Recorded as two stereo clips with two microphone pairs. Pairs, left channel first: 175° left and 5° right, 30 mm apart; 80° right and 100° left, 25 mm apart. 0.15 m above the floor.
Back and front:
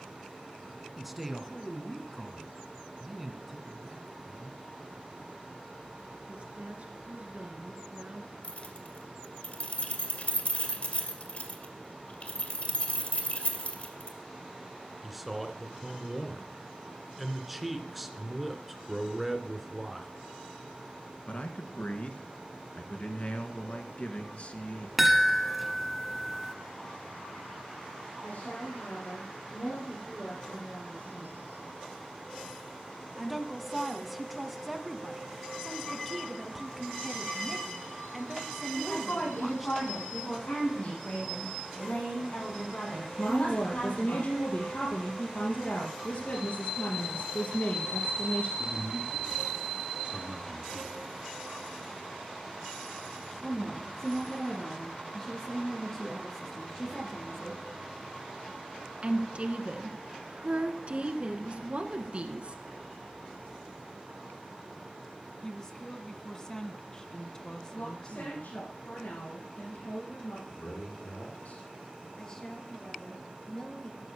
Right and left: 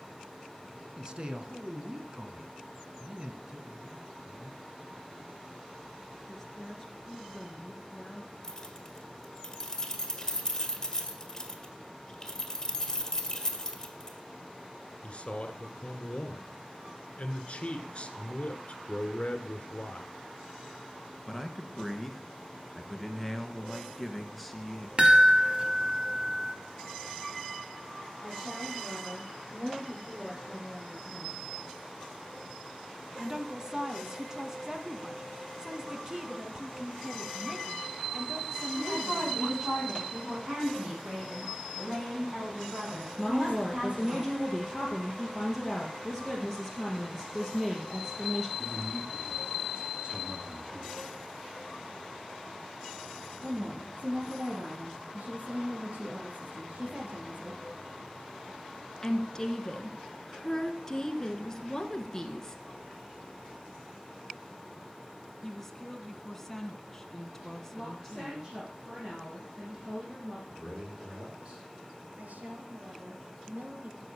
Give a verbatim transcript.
You can stay a whole week on it. I ain't gonna take it back, man. That's what we're done, right? He saw it become warm, and the cheeks and lips grow red with life. But I could breathe. I could inhale the life-giving sea air. And Uncle Silas, who trusts everybody, sends the key to the pumpkin-headed Mickey, and builds some new one. Before Anthony Craven, Elaine, elder brother. My lord, that the Major will be happy if he finds it out. This witness is coming. This name, exclamation. Oh no, Samantha Island. She was sitting with her two elder sisters. She said to me, and David, her David, was one of these. He was killed before Sandwich in twelve seventeen. Lock Sandwich up for an hour, then hold him up. Brilliant enough. I shall, however, humility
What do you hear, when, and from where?
1.0 s a man speaking: 75° left, 1.4 m
6.3 s a woman speaking: straight ahead, 2 m
8.4 s keys jangling: 150° right, 2.5 m
15.0 s a man speaking: 85° right, 1.6 m
21.3 s a man speaking: 165° right, 1.7 m
25.0 s a chime: 75° left, 1.5 m
28.2 s a woman speaking: 145° left, 6 m
33.2 s a woman speaking: 80° left, 1.3 m
38.8 s a woman speaking: 140° left, 7.5 m
43.2 s a woman speaking: 175° left, 3 m
48.6 s a man speaking: 40° left, 5 m
53.4 s a woman speaking: 105° left, 3 m
59.0 s a woman speaking: 15° right, 1.5 m
65.4 s a woman speaking: 140° right, 1.3 m
67.7 s a woman speaking: 160° left, 5 m
70.5 s a man speaking: 150° left, 8 m
72.2 s a woman speaking: 115° left, 2.5 m